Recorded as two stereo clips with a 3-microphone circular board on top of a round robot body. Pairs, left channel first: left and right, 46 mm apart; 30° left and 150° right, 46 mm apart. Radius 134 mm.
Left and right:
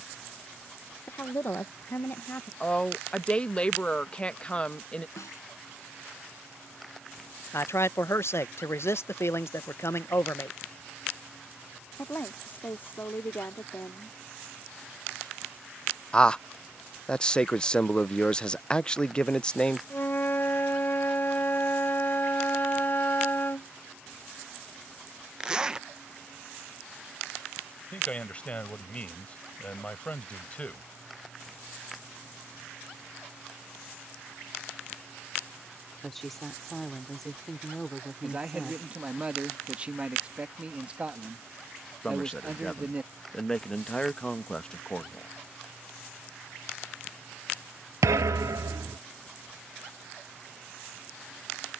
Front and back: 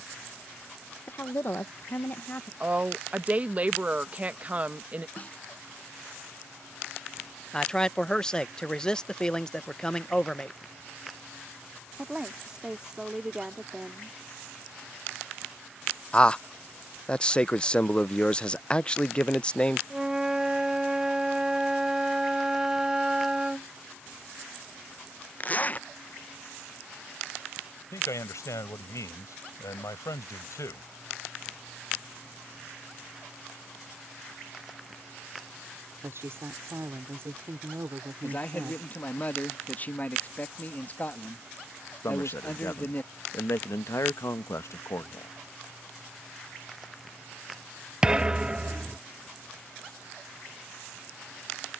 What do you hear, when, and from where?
1.1 s a woman speaking: 65° left
2.6 s a woman speaking: 155° left
5.2 s a snare drum: 90° left
7.5 s a man speaking: 105° left
12.0 s a woman speaking: 135° left
16.1 s a man speaking: 55° left
19.9 s a flute: 135° left
25.4 s a zipper: 20° right
27.9 s a man speaking: 25° left
36.0 s a woman speaking: 175° left
38.2 s a man speaking: 25° right
42.0 s a man speaking: 15° left
48.0 s a thud: 75° right